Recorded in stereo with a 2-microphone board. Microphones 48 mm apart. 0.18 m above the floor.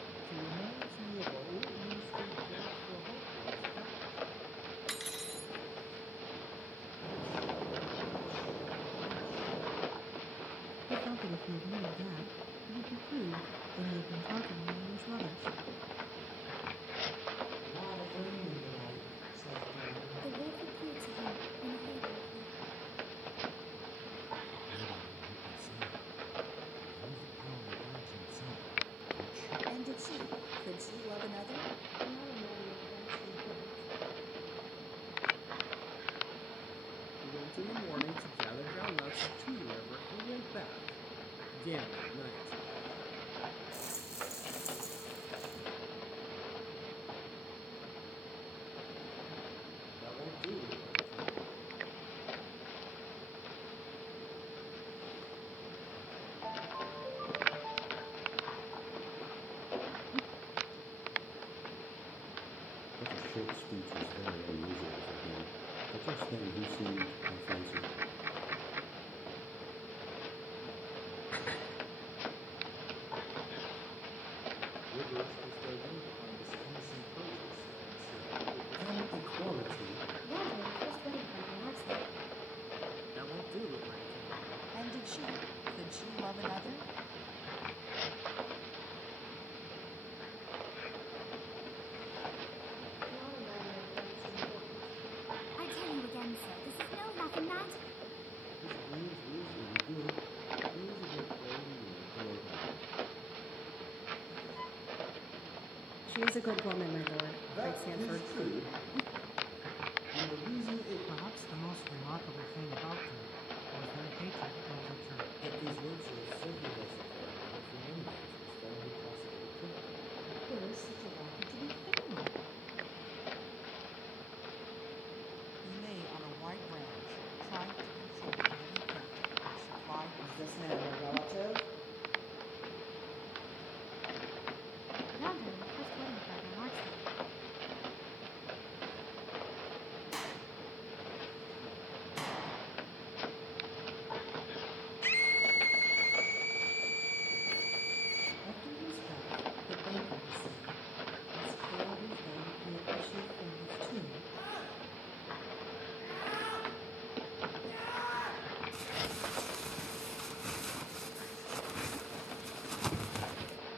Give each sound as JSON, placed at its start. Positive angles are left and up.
{"t": 0.3, "sound": "a man speaking", "side_deg": -55, "distance_m": 4.5}
{"t": 4.9, "sound": "cutlery clinking", "side_deg": -5, "distance_m": 1.5}
{"t": 7.0, "sound": "a bird", "side_deg": 40, "distance_m": 6.5}
{"t": 10.9, "sound": "a woman speaking", "side_deg": -50, "distance_m": 1.8}
{"t": 17.6, "sound": "a woman speaking", "side_deg": 80, "distance_m": 9.0}
{"t": 20.2, "sound": "a woman speaking", "side_deg": -45, "distance_m": 3.5}
{"t": 24.7, "sound": "a man speaking", "side_deg": -20, "distance_m": 1.6}
{"t": 29.7, "sound": "a woman speaking", "side_deg": -70, "distance_m": 3.0}
{"t": 32.0, "sound": "a woman speaking", "side_deg": 50, "distance_m": 5.0}
{"t": 37.2, "sound": "a man speaking", "side_deg": 45, "distance_m": 2.0}
{"t": 43.7, "sound": "a rattle", "side_deg": 65, "distance_m": 6.0}
{"t": 50.0, "sound": "a man speaking", "side_deg": 10, "distance_m": 6.5}
{"t": 56.4, "sound": "a ringtone", "side_deg": -5, "distance_m": 5.0}
{"t": 63.0, "sound": "a man speaking", "side_deg": 40, "distance_m": 5.0}
{"t": 67.0, "sound": "ticking", "side_deg": -55, "distance_m": 0.6}
{"t": 71.3, "sound": "dishes clattering", "side_deg": 35, "distance_m": 1.7}
{"t": 74.9, "sound": "a man speaking", "side_deg": -20, "distance_m": 7.0}
{"t": 78.8, "sound": "a man speaking", "side_deg": -10, "distance_m": 9.5}
{"t": 80.2, "sound": "a woman speaking", "side_deg": 10, "distance_m": 6.0}
{"t": 83.2, "sound": "a man speaking", "side_deg": -55, "distance_m": 1.7}
{"t": 84.7, "sound": "a woman speaking", "side_deg": -20, "distance_m": 1.0}
{"t": 93.1, "sound": "a woman speaking", "side_deg": -25, "distance_m": 7.5}
{"t": 95.6, "sound": "a woman speaking", "side_deg": 35, "distance_m": 1.6}
{"t": 98.6, "sound": "a man speaking", "side_deg": 70, "distance_m": 3.5}
{"t": 104.5, "sound": "a violin", "side_deg": 25, "distance_m": 1.0}
{"t": 106.1, "sound": "a woman speaking", "side_deg": 40, "distance_m": 2.0}
{"t": 107.5, "sound": "a man speaking", "side_deg": -15, "distance_m": 8.5}
{"t": 111.1, "sound": "a man speaking", "side_deg": 25, "distance_m": 1.9}
{"t": 115.4, "sound": "a man speaking", "side_deg": 50, "distance_m": 5.0}
{"t": 120.3, "sound": "a woman speaking", "side_deg": 20, "distance_m": 5.5}
{"t": 125.6, "sound": "a woman speaking", "side_deg": -10, "distance_m": 1.5}
{"t": 130.2, "sound": "a woman speaking", "side_deg": 25, "distance_m": 5.0}
{"t": 135.1, "sound": "a woman speaking", "side_deg": 25, "distance_m": 1.6}
{"t": 140.1, "sound": "a gunshot", "side_deg": -5, "distance_m": 1.2}
{"t": 145.0, "sound": "a scream", "side_deg": 50, "distance_m": 1.7}
{"t": 148.4, "sound": "a woman speaking", "side_deg": 30, "distance_m": 7.0}
{"t": 154.3, "sound": "a scream", "side_deg": 70, "distance_m": 8.5}
{"t": 158.7, "sound": "crumpling", "side_deg": 10, "distance_m": 1.4}